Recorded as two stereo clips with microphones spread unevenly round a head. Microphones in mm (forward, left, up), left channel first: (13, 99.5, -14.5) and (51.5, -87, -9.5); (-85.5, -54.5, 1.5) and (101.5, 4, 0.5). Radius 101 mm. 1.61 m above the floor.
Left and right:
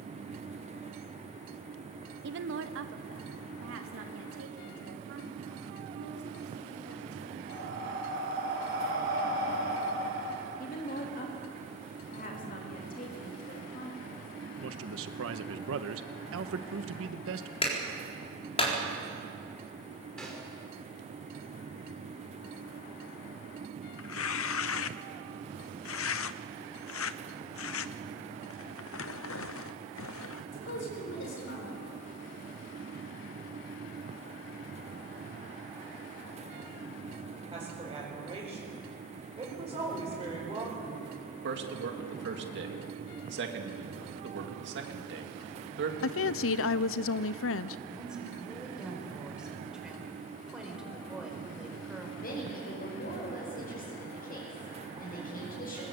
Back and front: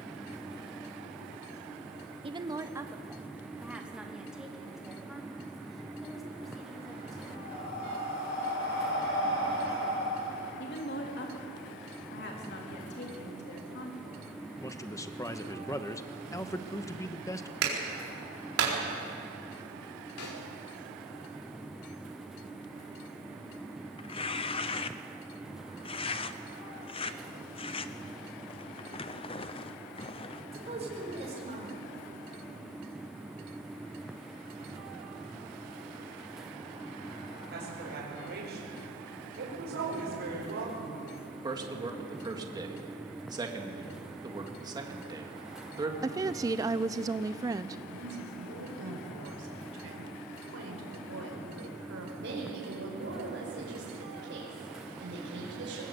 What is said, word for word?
Even Lord Uppercombe, perhaps not yet taken into their confidence. Even Lord Uppercombe, perhaps not yet taken into their confidence. Much to the surprise of his brothers, Alfred proved to be the best. First, the work of the first day. Second, the work of the second day. Third, I fancied I was his only friend.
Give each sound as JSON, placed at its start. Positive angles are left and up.
{"t": 2.2, "sound": "a woman speaking", "azimuth_deg": -45, "distance_m": 0.9}
{"t": 7.5, "sound": "breathing", "azimuth_deg": -125, "distance_m": 7.5}
{"t": 10.6, "sound": "a woman speaking", "azimuth_deg": 155, "distance_m": 3.0}
{"t": 14.6, "sound": "a man speaking", "azimuth_deg": -90, "distance_m": 1.3}
{"t": 17.6, "sound": "a clap", "azimuth_deg": 40, "distance_m": 4.0}
{"t": 20.2, "sound": "a snare drum", "azimuth_deg": -170, "distance_m": 3.5}
{"t": 24.0, "sound": "tearing paper", "azimuth_deg": 130, "distance_m": 0.6}
{"t": 30.5, "sound": "a woman speaking", "azimuth_deg": 80, "distance_m": 4.5}
{"t": 37.5, "sound": "a woman speaking", "azimuth_deg": -15, "distance_m": 5.0}
{"t": 41.4, "sound": "a man speaking", "azimuth_deg": -55, "distance_m": 2.5}
{"t": 46.0, "sound": "a woman speaking", "azimuth_deg": 90, "distance_m": 0.6}
{"t": 47.9, "sound": "a woman speaking", "azimuth_deg": 10, "distance_m": 5.0}
{"t": 52.2, "sound": "a woman speaking", "azimuth_deg": 60, "distance_m": 6.0}